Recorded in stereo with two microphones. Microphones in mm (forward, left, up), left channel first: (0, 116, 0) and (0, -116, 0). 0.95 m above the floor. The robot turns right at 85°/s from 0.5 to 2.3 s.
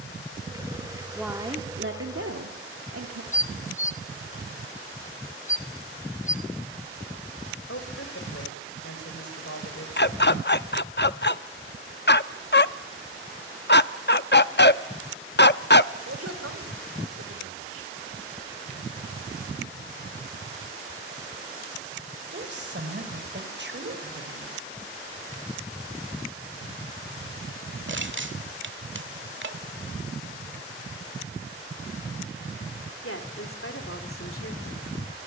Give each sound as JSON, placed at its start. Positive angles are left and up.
{"t": 1.1, "sound": "a woman speaking", "azimuth_deg": 175, "distance_m": 2.0}
{"t": 3.3, "sound": "dishes clattering", "side_deg": 35, "distance_m": 0.8}
{"t": 7.7, "sound": "a woman speaking", "side_deg": 70, "distance_m": 4.0}
{"t": 10.0, "sound": "a dog barking", "side_deg": 50, "distance_m": 0.5}
{"t": 16.1, "sound": "a man speaking", "side_deg": -80, "distance_m": 3.5}
{"t": 22.3, "sound": "a woman speaking", "side_deg": -50, "distance_m": 4.0}
{"t": 27.9, "sound": "crushing", "side_deg": -55, "distance_m": 1.3}
{"t": 33.0, "sound": "a woman speaking", "side_deg": 65, "distance_m": 2.5}